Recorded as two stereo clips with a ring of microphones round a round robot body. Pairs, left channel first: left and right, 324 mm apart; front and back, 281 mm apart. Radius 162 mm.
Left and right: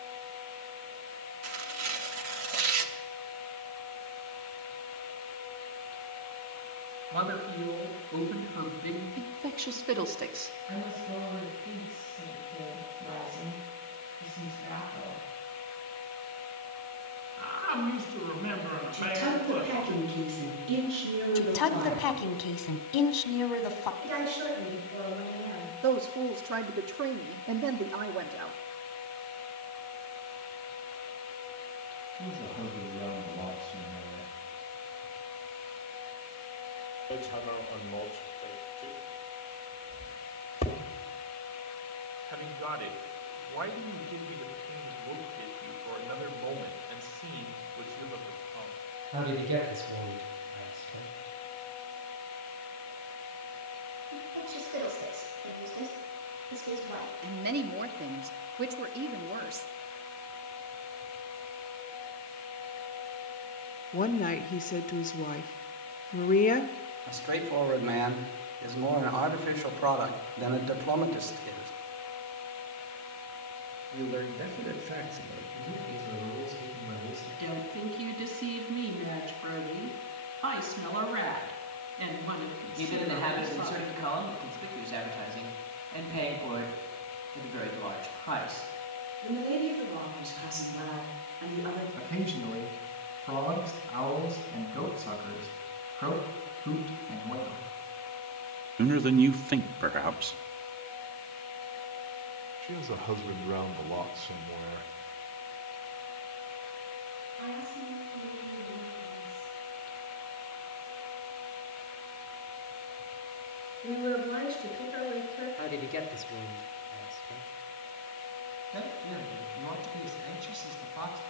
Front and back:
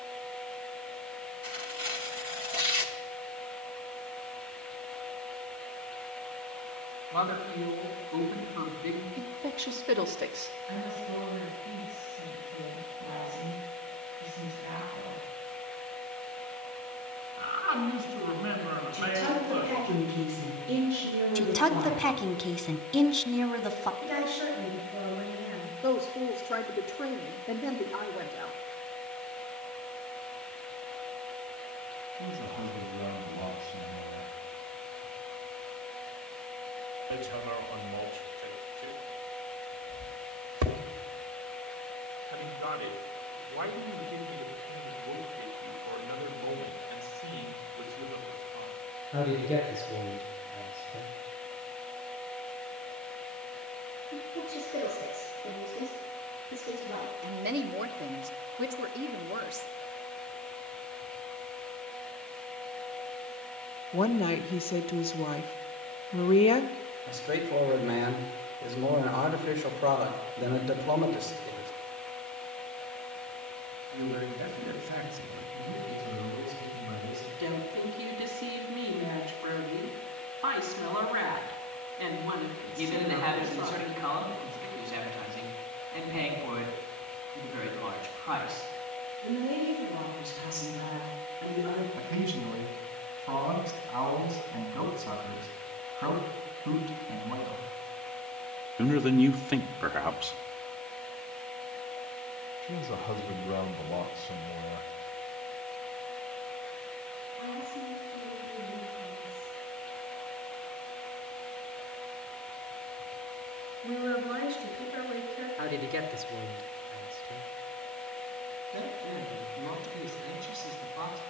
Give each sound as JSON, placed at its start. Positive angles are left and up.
{"t": 1.4, "sound": "tearing paper", "azimuth_deg": -110, "distance_m": 1.1}
{"t": 7.1, "sound": "a woman speaking", "azimuth_deg": -145, "distance_m": 3.5}
{"t": 9.2, "sound": "a woman speaking", "azimuth_deg": -140, "distance_m": 1.2}
{"t": 10.7, "sound": "a woman speaking", "azimuth_deg": -155, "distance_m": 7.0}
{"t": 17.4, "sound": "a woman speaking", "azimuth_deg": -155, "distance_m": 6.0}
{"t": 18.9, "sound": "a woman speaking", "azimuth_deg": -95, "distance_m": 8.5}
{"t": 21.4, "sound": "a woman speaking", "azimuth_deg": 90, "distance_m": 1.3}
{"t": 24.0, "sound": "a woman speaking", "azimuth_deg": -85, "distance_m": 8.5}
{"t": 25.8, "sound": "a woman speaking", "azimuth_deg": -75, "distance_m": 0.8}
{"t": 32.1, "sound": "a man speaking", "azimuth_deg": -170, "distance_m": 5.0}
{"t": 37.1, "sound": "hammering", "azimuth_deg": 160, "distance_m": 1.4}
{"t": 42.3, "sound": "a man speaking", "azimuth_deg": -130, "distance_m": 2.5}
{"t": 49.1, "sound": "a man speaking", "azimuth_deg": -65, "distance_m": 8.0}
{"t": 54.1, "sound": "a woman speaking", "azimuth_deg": -65, "distance_m": 9.5}
{"t": 57.2, "sound": "a woman speaking", "azimuth_deg": -140, "distance_m": 1.0}
{"t": 63.9, "sound": "a woman speaking", "azimuth_deg": 50, "distance_m": 0.6}
{"t": 67.1, "sound": "a man speaking", "azimuth_deg": -105, "distance_m": 2.0}
{"t": 73.9, "sound": "a man speaking", "azimuth_deg": -150, "distance_m": 2.5}
{"t": 75.5, "sound": "a man speaking", "azimuth_deg": -150, "distance_m": 6.5}
{"t": 77.4, "sound": "a woman speaking", "azimuth_deg": -145, "distance_m": 4.0}
{"t": 82.8, "sound": "a man speaking", "azimuth_deg": -135, "distance_m": 5.0}
{"t": 89.2, "sound": "a woman speaking", "azimuth_deg": -110, "distance_m": 7.5}
{"t": 92.0, "sound": "a man speaking", "azimuth_deg": -165, "distance_m": 4.0}
{"t": 98.8, "sound": "a man speaking", "azimuth_deg": -95, "distance_m": 0.6}
{"t": 102.6, "sound": "a man speaking", "azimuth_deg": -75, "distance_m": 1.5}
{"t": 107.4, "sound": "a woman speaking", "azimuth_deg": -80, "distance_m": 8.5}
{"t": 113.8, "sound": "a woman speaking", "azimuth_deg": -155, "distance_m": 5.5}
{"t": 115.6, "sound": "a man speaking", "azimuth_deg": 155, "distance_m": 1.7}
{"t": 118.7, "sound": "a man speaking", "azimuth_deg": -125, "distance_m": 4.5}